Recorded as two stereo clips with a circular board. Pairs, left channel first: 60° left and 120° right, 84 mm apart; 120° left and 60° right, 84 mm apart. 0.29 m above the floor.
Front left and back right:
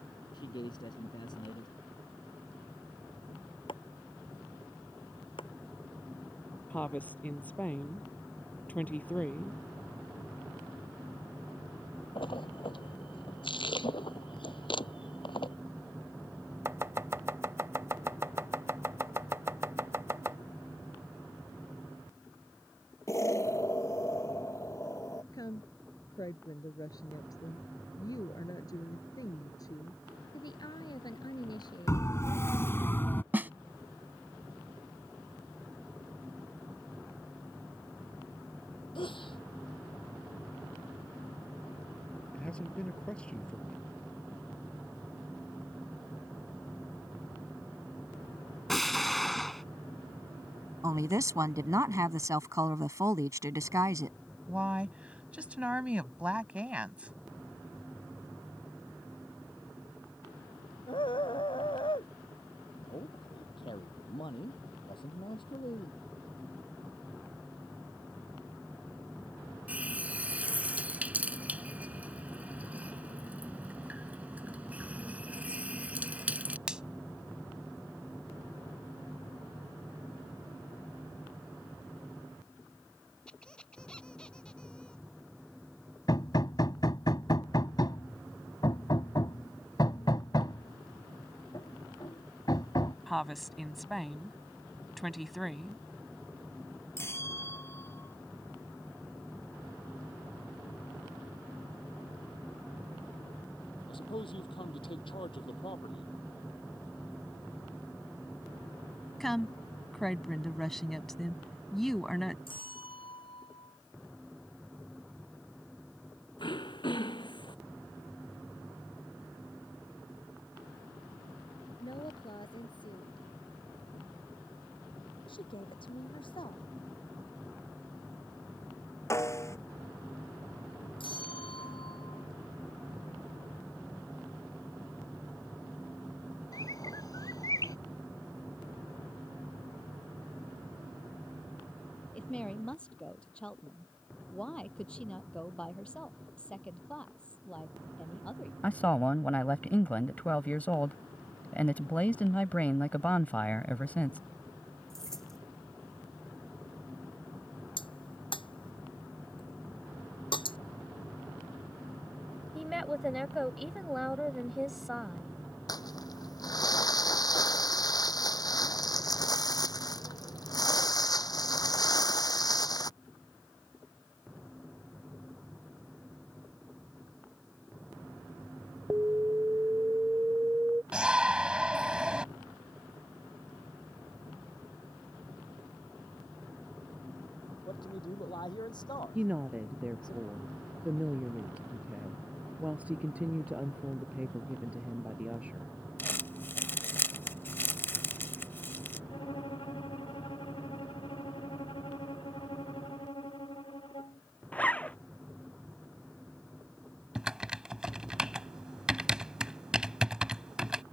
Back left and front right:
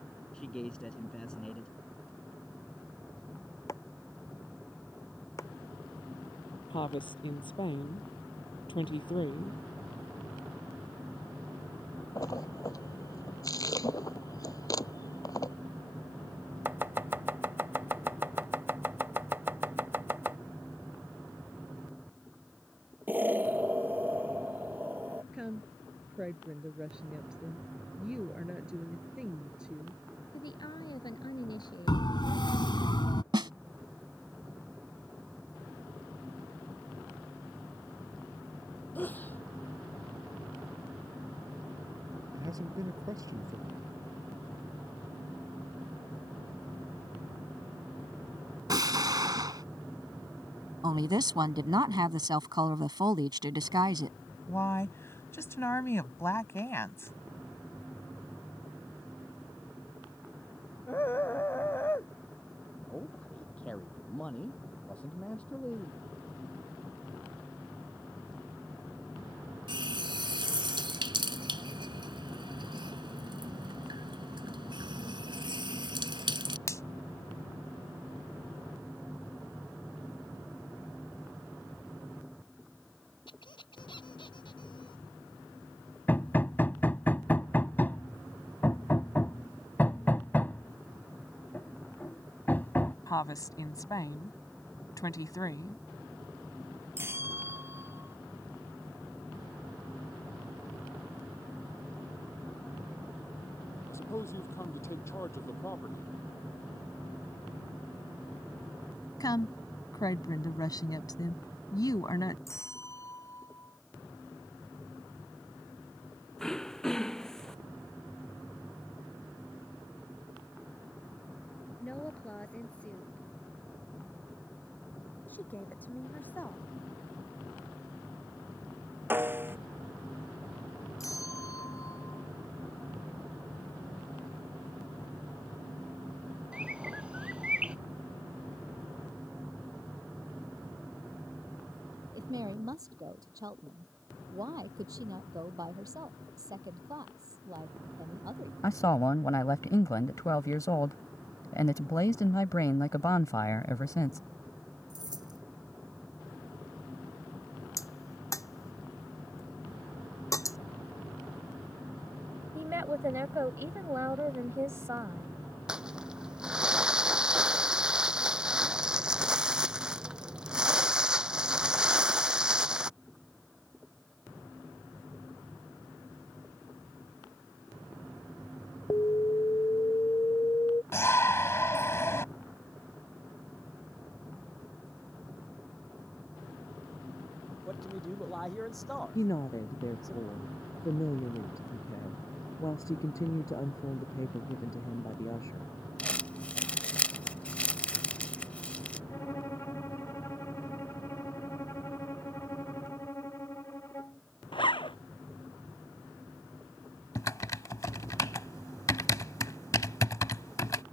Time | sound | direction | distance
0.3 | a man speaking | 40° left | ?
3.7 | chopping | 70° left | ?
6.7 | a woman speaking | 135° left | ?
12.2 | a splash | 75° left | ?
16.6 | chopping | 100° right | ?
23.1 | an explosion | 10° left | ?
25.3 | a woman speaking | 20° left | ?
30.3 | a woman speaking | 90° left | ?
31.9 | a siren | 110° left | ?
33.3 | a snare drum | 55° right | ?
39.0 | a sneeze | 50° left | ?
42.3 | a man speaking | 15° right | ?
48.7 | an explosion | 25° right | ?
50.8 | a woman speaking | 75° right | ?
54.5 | a woman speaking | 170° left | ?
60.9 | a scream | 55° left | ?
62.8 | a man speaking | 45° left | ?
69.7 | a running tap | 45° right | ?
76.7 | a finger snap | 165° left | ?
83.3 | a squeak | 140° left | ?
86.1 | hammering | 55° left | ?
93.1 | a woman speaking | 150° left | ?
97.0 | a bell | straight ahead | ?
103.9 | a man speaking | 65° left | ?
109.2 | a woman speaking | 145° left | ?
112.5 | a bell | 65° left | ?
116.4 | throat clearing | 35° left | ?
121.8 | a woman speaking | 45° left | ?
125.3 | a woman speaking | 50° left | ?
129.1 | a snare drum | 5° left | ?
131.0 | a bell | 70° left | ?
136.5 | a bird | 15° left | ?
142.1 | a woman speaking | 15° right | ?
148.6 | a man speaking | 120° left | ?
154.9 | keys jangling | 25° right | ?
157.8 | a crack | 70° left | ?
162.6 | a woman speaking | 30° right | ?
165.7 | crumpling | 20° left | ?
178.9 | an alarm | 170° left | ?
180.9 | a shout | 165° left | ?
187.7 | a man speaking | 30° left | ?
189.2 | a woman speaking | 170° left | ?
196.0 | crumpling | 70° left | ?
199.1 | a violin | 60° left | ?
204.5 | a zipper | 135° left | ?
207.2 | typing on a keyboard | 160° left | ?